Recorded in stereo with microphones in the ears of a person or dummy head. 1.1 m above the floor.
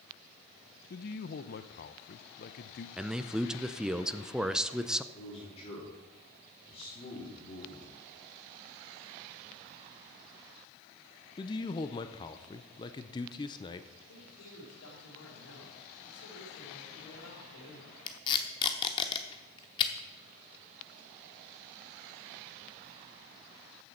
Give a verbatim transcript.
So do you hold my palfrey like a duke? And they flew to the fields and forests with some. There was a jerk, a smooth movement. So do you hold my palfrey like a duteous knight?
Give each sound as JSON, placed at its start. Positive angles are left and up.
{"t": 0.9, "sound": "a man speaking", "side_deg": 50, "distance_m": 0.6}
{"t": 3.0, "sound": "a man speaking", "side_deg": -5, "distance_m": 0.5}
{"t": 5.1, "sound": "a man speaking", "side_deg": 30, "distance_m": 3.5}
{"t": 11.4, "sound": "a man speaking", "side_deg": 25, "distance_m": 0.6}
{"t": 14.1, "sound": "a man speaking", "side_deg": 85, "distance_m": 4.0}
{"t": 18.1, "sound": "tape being pulled", "side_deg": 25, "distance_m": 0.9}